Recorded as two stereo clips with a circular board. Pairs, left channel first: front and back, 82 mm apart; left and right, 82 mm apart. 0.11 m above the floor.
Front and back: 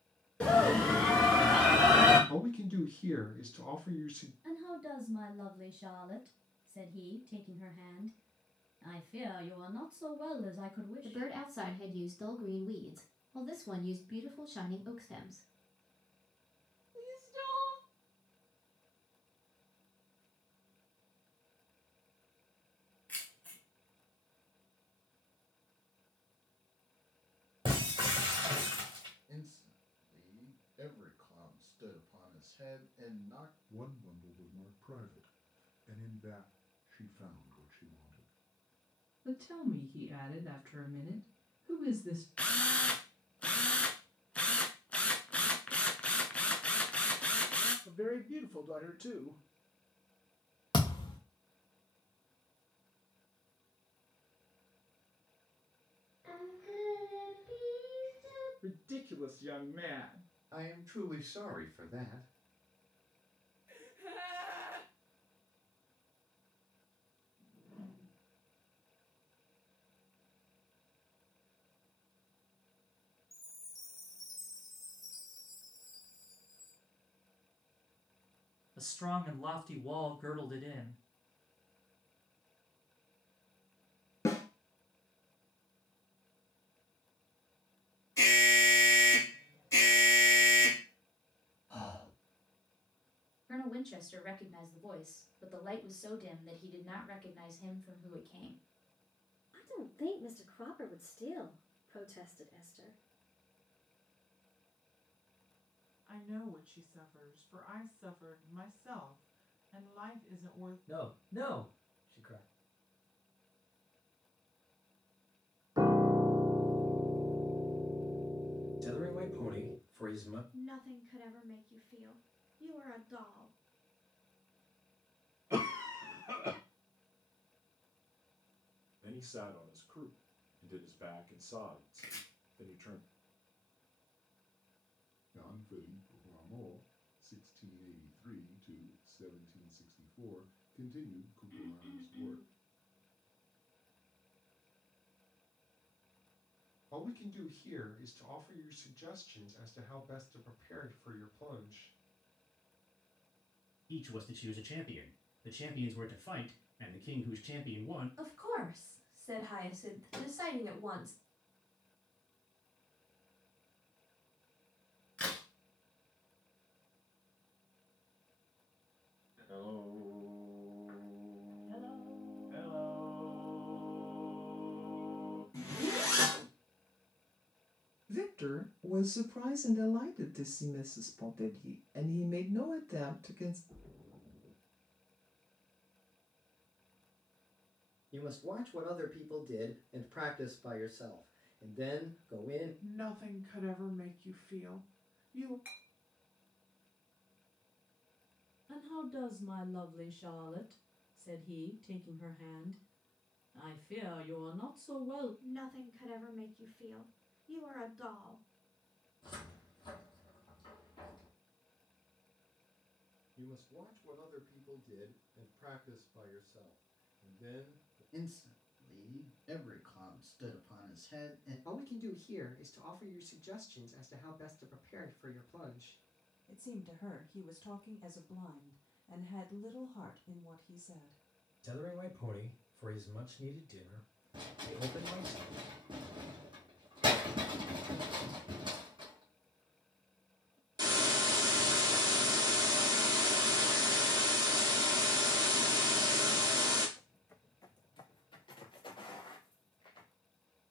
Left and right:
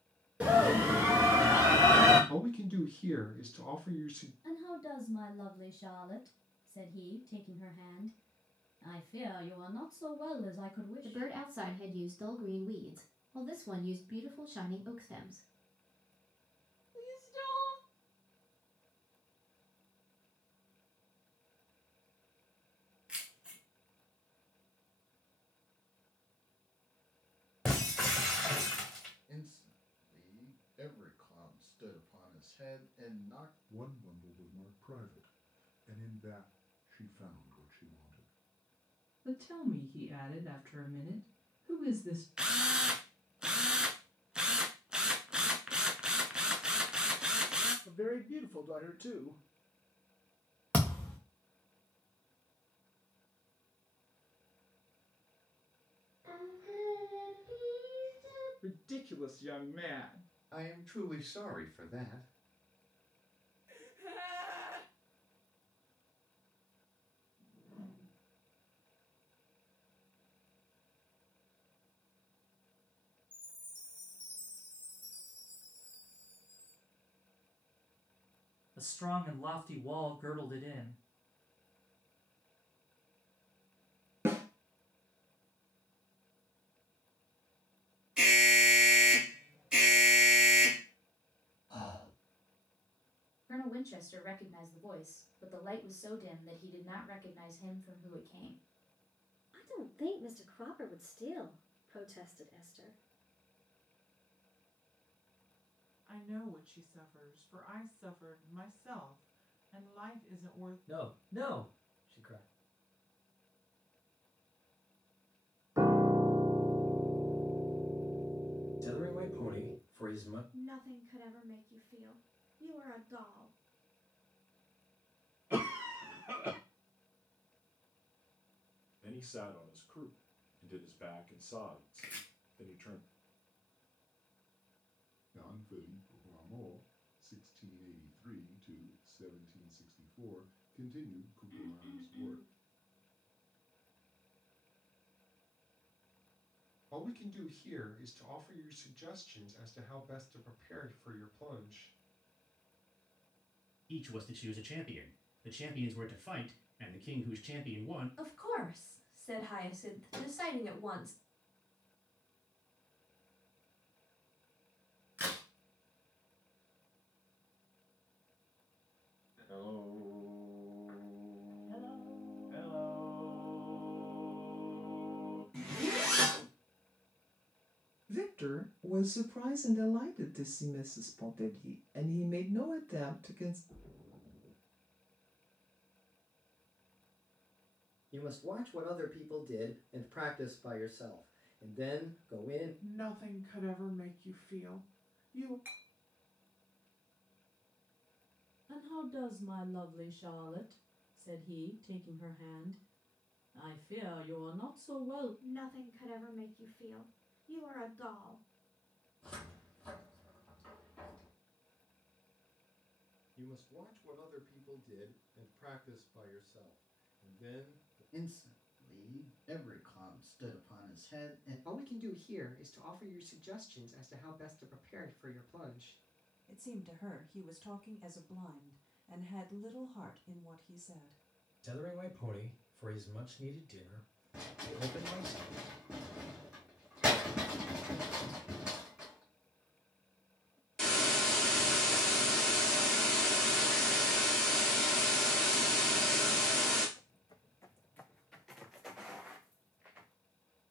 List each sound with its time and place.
0.4 s a scream: 50° right, 1.5 m; by 2.2 s 95° right, 2 m
2.3 s a man speaking: 45° left, 1.2 m
4.4 s a woman speaking: 105° left, 1.7 m
11.0 s a woman speaking: 100° right, 1.5 m
16.9 s crying: 135° left, 0.7 m
23.1 s keys jangling: 35° right, 1.0 m
27.6 s breaking glass: 175° left, 1.6 m
29.3 s a man speaking: 160° right, 1.6 m
33.7 s a man speaking: 115° right, 1.3 m
39.2 s a woman speaking: 125° right, 1.6 m
42.4 s a drill: 35° right, 0.5 m
47.9 s a man speaking: 65° left, 1.5 m
50.7 s a thud: 20° left, 1.0 m
56.2 s singing: 95° right, 2 m
58.6 s a woman speaking: 175° left, 1.4 m
60.5 s a man speaking: 170° left, 2.0 m
63.7 s a gasp: 130° right, 0.7 m
67.4 s a whoosh: 90° left, 1.8 m
73.3 s a chime: 95° right, 0.9 m
78.8 s a man speaking: 75° left, 1.3 m
84.2 s a snare drum: 40° right, 0.7 m
88.2 s an alarm: 15° right, 2.5 m
91.7 s breathing: 70° left, 1.2 m
93.5 s a woman speaking: 80° left, 1.9 m
99.5 s a woman speaking: 10° right, 1.8 m
106.1 s a woman speaking: 135° right, 1.1 m
110.9 s a man speaking: 15° right, 1.4 m
115.8 s a piano: 140° right, 0.6 m
118.8 s a man speaking: 90° left, 2.0 m
120.5 s a woman speaking: 105° right, 1.4 m
125.5 s a cough: 140° right, 1.5 m
129.0 s a man speaking: 160° left, 1.6 m
132.0 s chopping: 25° left, 1.1 m
135.3 s a man speaking: 15° right, 1.7 m
141.5 s throat clearing: 55° left, 1.7 m
146.9 s a man speaking: straight ahead, 2 m
153.9 s a man speaking: 10° right, 2.5 m
158.2 s a woman speaking: 175° left, 2 m
160.1 s a microwave: 80° right, 1.9 m
165.2 s a crack: 60° right, 1.3 m
169.4 s singing: 130° left, 1.7 m
175.5 s a zipper: 10° left, 1.6 m
178.1 s a woman speaking: 140° right, 1.6 m
183.7 s a splash: 120° right, 1.8 m
188.1 s a man speaking: 125° right, 1.8 m
192.8 s a woman speaking: 110° left, 1.4 m
195.7 s a clink: 130° right, 0.9 m
198.7 s a woman speaking: 90° right, 2 m
205.4 s a woman speaking: 100° left, 1.2 m
209.2 s a cupboard door: 15° left, 1.3 m
213.4 s a man speaking: straight behind, 2 m
218.1 s a man speaking: 80° left, 1.7 m
221.7 s a man speaking: 20° right, 2.5 m
226.5 s a woman speaking: 5° right, 2 m
231.6 s a man speaking: straight ahead, 2 m
234.3 s a rattle: 170° right, 1.0 m
240.8 s a hiss: 170° left, 1.4 m
247.0 s footsteps: 85° left, 0.5 m; by 250.1 s 20° right, 1.6 m